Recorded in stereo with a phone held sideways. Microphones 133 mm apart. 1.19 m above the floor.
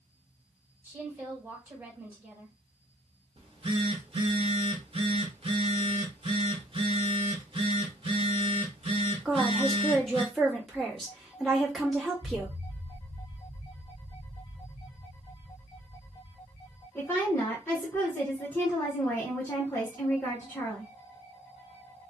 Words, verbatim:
She and Phil walked to Redmond together. God has heard your fervent prayers, and I have come to help you. If I am not, I suppose it is the tantalizing way in which I am placed in regard to Charlie.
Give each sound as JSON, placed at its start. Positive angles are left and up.
{"t": 0.8, "sound": "a woman speaking", "side_deg": -15, "distance_m": 1.7}
{"t": 3.4, "sound": "a phone buzzing", "side_deg": -45, "distance_m": 0.8}
{"t": 9.2, "sound": "a woman speaking", "side_deg": 0, "distance_m": 1.4}
{"t": 12.2, "sound": "an explosion", "side_deg": -20, "distance_m": 1.9}
{"t": 16.9, "sound": "a woman speaking", "side_deg": 15, "distance_m": 0.9}